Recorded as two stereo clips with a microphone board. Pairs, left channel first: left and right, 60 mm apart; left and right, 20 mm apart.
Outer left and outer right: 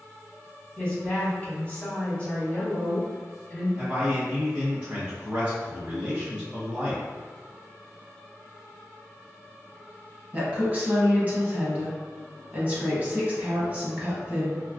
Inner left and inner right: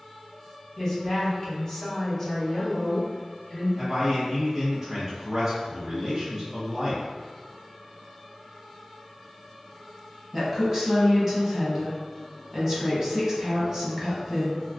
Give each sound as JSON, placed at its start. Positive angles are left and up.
{"t": 0.8, "sound": "a woman speaking", "side_deg": 25, "distance_m": 1.4}
{"t": 3.8, "sound": "a man speaking", "side_deg": -25, "distance_m": 1.3}
{"t": 10.3, "sound": "a woman speaking", "side_deg": -25, "distance_m": 1.1}